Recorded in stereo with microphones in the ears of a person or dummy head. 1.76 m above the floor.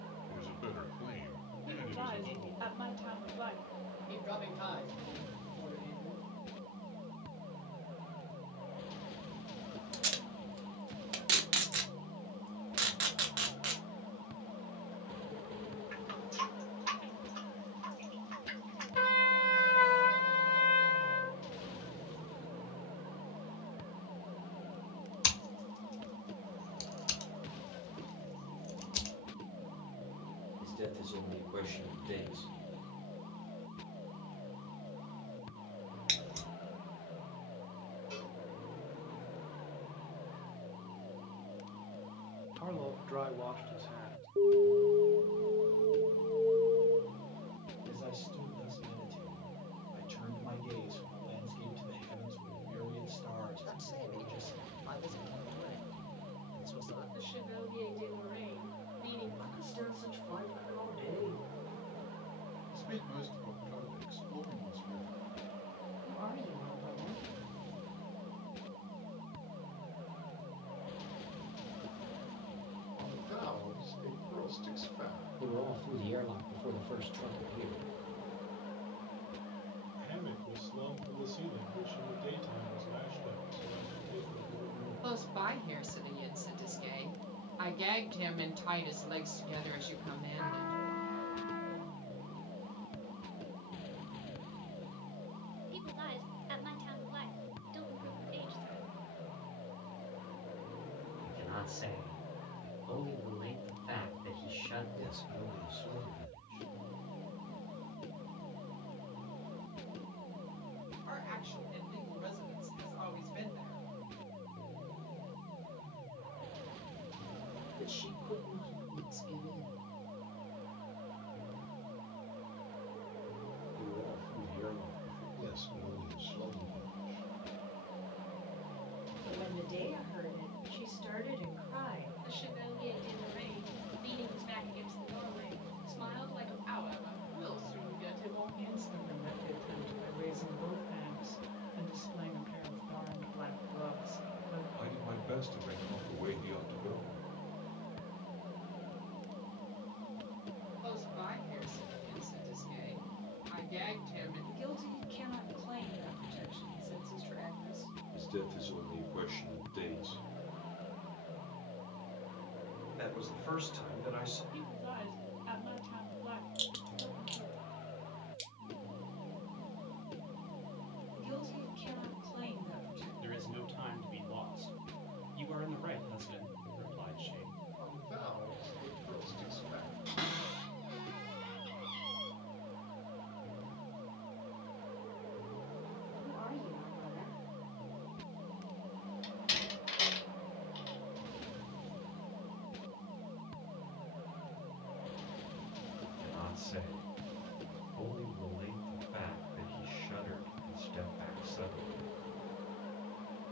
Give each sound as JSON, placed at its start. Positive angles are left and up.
{"t": 0.3, "sound": "a man speaking", "side_deg": 55, "distance_m": 0.5}
{"t": 1.7, "sound": "a woman speaking", "side_deg": -20, "distance_m": 0.6}
{"t": 4.1, "sound": "a man speaking", "side_deg": 15, "distance_m": 2.0}
{"t": 9.9, "sound": "tape being pulled", "side_deg": -50, "distance_m": 0.5}
{"t": 15.9, "sound": "a running tap", "side_deg": -40, "distance_m": 1.1}
{"t": 18.9, "sound": "a trumpet", "side_deg": 35, "distance_m": 0.8}
{"t": 25.2, "sound": "scissors", "side_deg": 60, "distance_m": 0.8}
{"t": 30.6, "sound": "a man speaking", "side_deg": -30, "distance_m": 0.8}
{"t": 36.1, "sound": "scissors", "side_deg": -35, "distance_m": 0.5}
{"t": 38.1, "sound": "a cowbell", "side_deg": -20, "distance_m": 1.5}
{"t": 42.6, "sound": "a man speaking", "side_deg": -10, "distance_m": 0.5}
{"t": 44.4, "sound": "an alarm", "side_deg": -45, "distance_m": 0.6}
{"t": 47.9, "sound": "a man speaking", "side_deg": 10, "distance_m": 1.3}
{"t": 53.6, "sound": "a man speaking", "side_deg": 80, "distance_m": 0.7}
{"t": 57.1, "sound": "a woman speaking", "side_deg": -15, "distance_m": 1.3}
{"t": 59.4, "sound": "a man speaking", "side_deg": -15, "distance_m": 2.0}
{"t": 62.7, "sound": "a man speaking", "side_deg": -10, "distance_m": 1.2}
{"t": 66.0, "sound": "a woman speaking", "side_deg": -30, "distance_m": 1.6}
{"t": 73.0, "sound": "a man speaking", "side_deg": 20, "distance_m": 1.3}
{"t": 75.4, "sound": "a man speaking", "side_deg": -30, "distance_m": 0.6}
{"t": 80.0, "sound": "a man speaking", "side_deg": -70, "distance_m": 0.9}
{"t": 85.0, "sound": "a woman speaking", "side_deg": -25, "distance_m": 0.6}
{"t": 90.4, "sound": "a trumpet", "side_deg": 5, "distance_m": 1.9}
{"t": 95.7, "sound": "a woman speaking", "side_deg": -60, "distance_m": 0.6}
{"t": 101.2, "sound": "a man speaking", "side_deg": -20, "distance_m": 2.0}
{"t": 104.9, "sound": "a man speaking", "side_deg": -25, "distance_m": 2.5}
{"t": 111.0, "sound": "a woman speaking", "side_deg": -35, "distance_m": 1.8}
{"t": 117.8, "sound": "a woman speaking", "side_deg": 35, "distance_m": 0.8}
{"t": 123.8, "sound": "a man speaking", "side_deg": 20, "distance_m": 1.1}
{"t": 125.3, "sound": "a man speaking", "side_deg": -20, "distance_m": 1.6}
{"t": 129.2, "sound": "a woman speaking", "side_deg": -20, "distance_m": 2.0}
{"t": 132.2, "sound": "a woman speaking", "side_deg": 5, "distance_m": 1.8}
{"t": 136.7, "sound": "a woman speaking", "side_deg": -55, "distance_m": 1.3}
{"t": 138.6, "sound": "a woman speaking", "side_deg": 5, "distance_m": 0.8}
{"t": 144.8, "sound": "a man speaking", "side_deg": -20, "distance_m": 1.0}
{"t": 150.8, "sound": "a woman speaking", "side_deg": -15, "distance_m": 2.0}
{"t": 154.5, "sound": "a woman speaking", "side_deg": 5, "distance_m": 2.0}
{"t": 158.1, "sound": "a man speaking", "side_deg": 30, "distance_m": 0.8}
{"t": 163.0, "sound": "a man speaking", "side_deg": -5, "distance_m": 1.8}
{"t": 164.5, "sound": "a woman speaking", "side_deg": -30, "distance_m": 1.5}
{"t": 166.6, "sound": "a crack", "side_deg": -30, "distance_m": 0.6}
{"t": 171.1, "sound": "a woman speaking", "side_deg": -30, "distance_m": 2.5}
{"t": 173.2, "sound": "a man speaking", "side_deg": -40, "distance_m": 1.3}
{"t": 177.8, "sound": "a man speaking", "side_deg": 20, "distance_m": 1.6}
{"t": 180.1, "sound": "a cupboard door", "side_deg": -30, "distance_m": 2.0}
{"t": 186.2, "sound": "a woman speaking", "side_deg": -10, "distance_m": 1.9}
{"t": 189.2, "sound": "a door slam", "side_deg": 30, "distance_m": 1.3}
{"t": 196.0, "sound": "a man speaking", "side_deg": 20, "distance_m": 1.5}